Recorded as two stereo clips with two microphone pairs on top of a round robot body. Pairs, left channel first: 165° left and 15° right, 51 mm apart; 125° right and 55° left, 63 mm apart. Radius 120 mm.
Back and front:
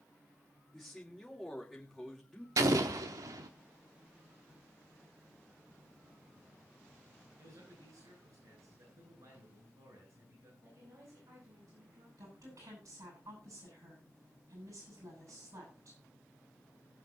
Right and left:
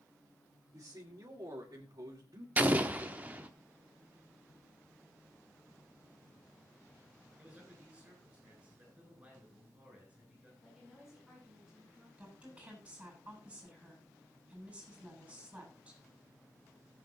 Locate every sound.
0.7 s a man speaking: 90° left, 2.5 m
2.6 s an explosion: 5° right, 0.9 m
7.4 s a man speaking: 15° right, 9.5 m
10.6 s a woman speaking: 25° right, 9.5 m
12.2 s a woman speaking: 15° right, 10 m